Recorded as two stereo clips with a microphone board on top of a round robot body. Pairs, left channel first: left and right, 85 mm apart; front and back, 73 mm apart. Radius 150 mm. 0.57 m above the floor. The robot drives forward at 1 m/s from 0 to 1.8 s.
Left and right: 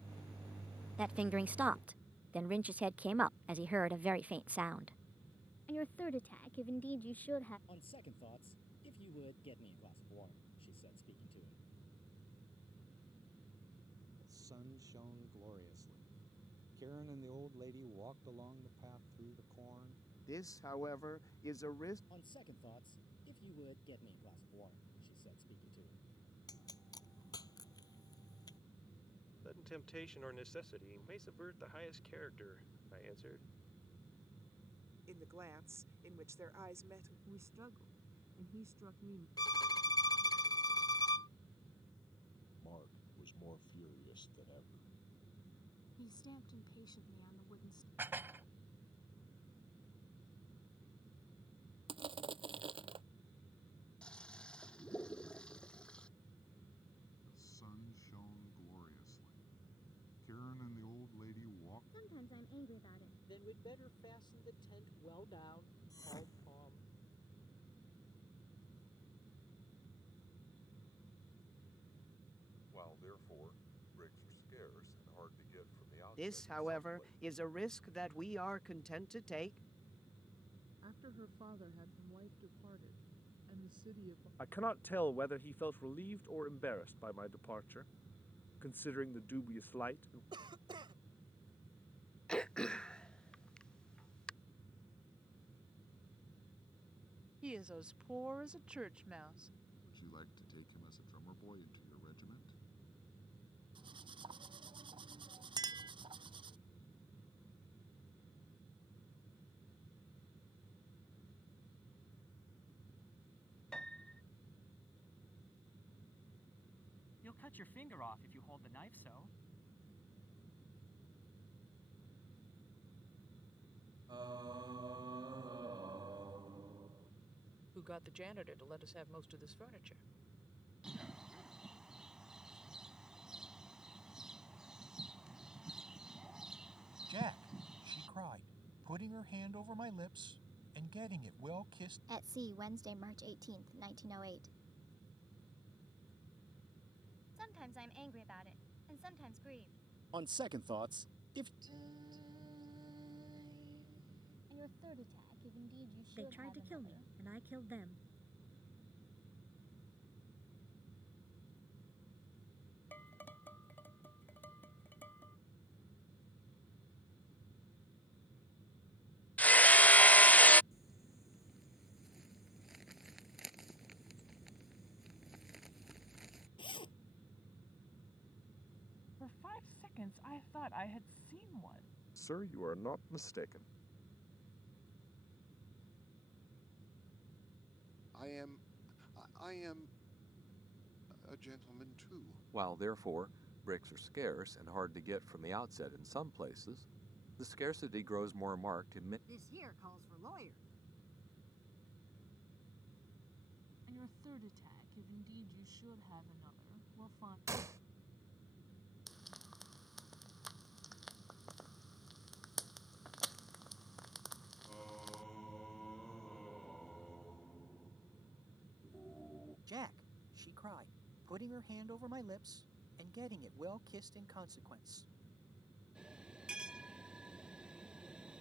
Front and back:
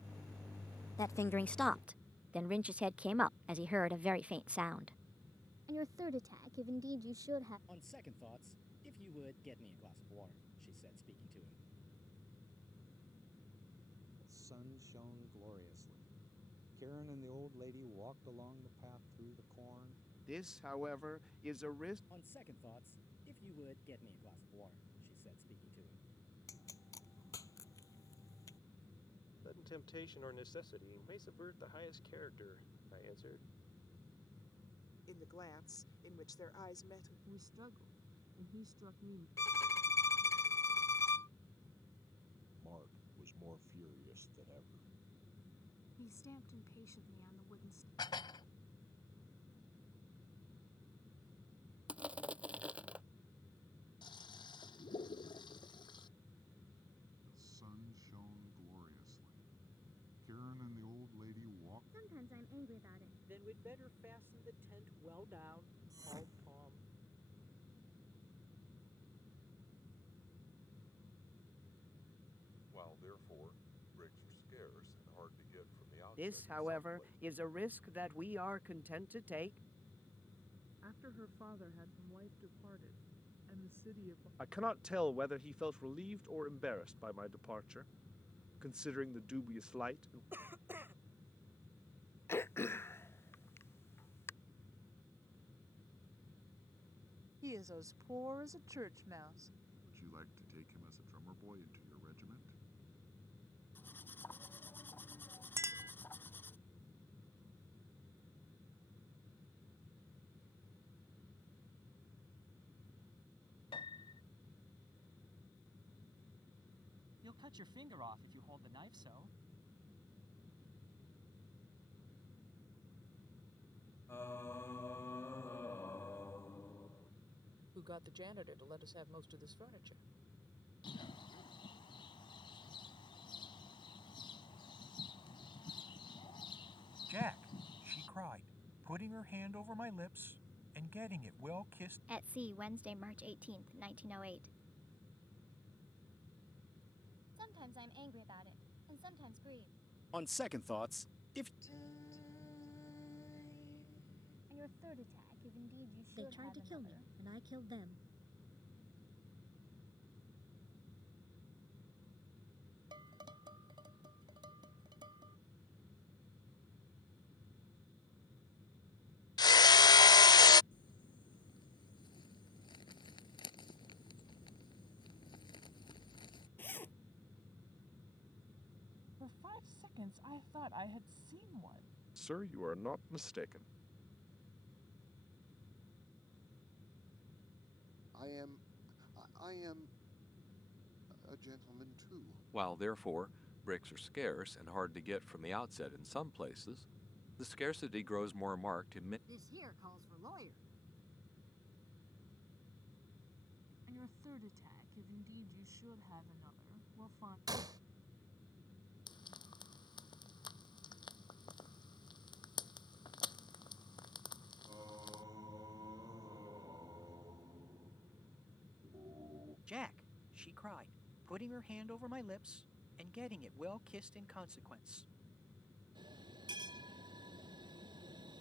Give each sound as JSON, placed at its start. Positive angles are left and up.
{"t": 1.0, "sound": "a woman speaking", "azimuth_deg": -15}
{"t": 5.7, "sound": "a woman speaking", "azimuth_deg": 160}
{"t": 7.7, "sound": "a man speaking", "azimuth_deg": 85}
{"t": 14.2, "sound": "a man speaking", "azimuth_deg": -140}
{"t": 20.3, "sound": "a man speaking", "azimuth_deg": 100}
{"t": 22.1, "sound": "a man speaking", "azimuth_deg": 60}
{"t": 26.5, "sound": "a pop", "azimuth_deg": 45}
{"t": 29.4, "sound": "a man speaking", "azimuth_deg": 5}
{"t": 35.1, "sound": "a woman speaking", "azimuth_deg": -30}
{"t": 37.3, "sound": "a woman speaking", "azimuth_deg": -150}
{"t": 39.4, "sound": "a violin", "azimuth_deg": 50}
{"t": 42.6, "sound": "a man speaking", "azimuth_deg": 125}
{"t": 46.0, "sound": "a woman speaking", "azimuth_deg": 50}
{"t": 48.0, "sound": "dishes clattering", "azimuth_deg": -20}
{"t": 51.9, "sound": "crushing", "azimuth_deg": -105}
{"t": 54.0, "sound": "a toilet flushing", "azimuth_deg": 10}
{"t": 57.3, "sound": "a man speaking", "azimuth_deg": 140}
{"t": 61.9, "sound": "a woman speaking", "azimuth_deg": 125}
{"t": 63.3, "sound": "a man speaking", "azimuth_deg": 120}
{"t": 65.9, "sound": "a thud", "azimuth_deg": 140}
{"t": 72.7, "sound": "a man speaking", "azimuth_deg": 40}
{"t": 76.2, "sound": "a man speaking", "azimuth_deg": 165}
{"t": 80.8, "sound": "a woman speaking", "azimuth_deg": -120}
{"t": 84.4, "sound": "a man speaking", "azimuth_deg": 120}
{"t": 90.3, "sound": "a cough", "azimuth_deg": -120}
{"t": 92.3, "sound": "throat clearing", "azimuth_deg": 15}
{"t": 97.4, "sound": "a woman speaking", "azimuth_deg": -165}
{"t": 99.8, "sound": "a man speaking", "azimuth_deg": 125}
{"t": 103.8, "sound": "cutlery clinking", "azimuth_deg": -65}
{"t": 105.6, "sound": "a clink", "azimuth_deg": -130}
{"t": 113.7, "sound": "a piano", "azimuth_deg": 10}
{"t": 117.2, "sound": "a man speaking", "azimuth_deg": 160}
{"t": 124.1, "sound": "singing", "azimuth_deg": -55}
{"t": 127.8, "sound": "a woman speaking", "azimuth_deg": -170}
{"t": 130.8, "sound": "a bird", "azimuth_deg": -5}
{"t": 137.1, "sound": "a man speaking", "azimuth_deg": -120}
{"t": 142.1, "sound": "a woman speaking", "azimuth_deg": -115}
{"t": 147.4, "sound": "a woman speaking", "azimuth_deg": -170}
{"t": 150.1, "sound": "a man speaking", "azimuth_deg": -90}
{"t": 151.6, "sound": "singing", "azimuth_deg": -50}
{"t": 154.5, "sound": "a woman speaking", "azimuth_deg": -125}
{"t": 156.2, "sound": "a woman speaking", "azimuth_deg": -160}
{"t": 162.9, "sound": "dishes clattering", "azimuth_deg": 160}
{"t": 169.4, "sound": "hammering", "azimuth_deg": 20}
{"t": 170.7, "sound": "crumpling", "azimuth_deg": -5}
{"t": 176.6, "sound": "a zipper", "azimuth_deg": 65}
{"t": 179.2, "sound": "a woman speaking", "azimuth_deg": 165}
{"t": 182.2, "sound": "a man speaking", "azimuth_deg": 100}
{"t": 188.1, "sound": "a man speaking", "azimuth_deg": 180}
{"t": 192.5, "sound": "a man speaking", "azimuth_deg": -90}
{"t": 199.3, "sound": "a woman speaking", "azimuth_deg": -145}
{"t": 203.9, "sound": "a woman speaking", "azimuth_deg": -135}
{"t": 207.5, "sound": "a gunshot", "azimuth_deg": -145}
{"t": 209.1, "sound": "frying", "azimuth_deg": 0}
{"t": 214.7, "sound": "singing", "azimuth_deg": 175}
{"t": 219.7, "sound": "a man speaking", "azimuth_deg": -105}
{"t": 225.9, "sound": "a bell", "azimuth_deg": -170}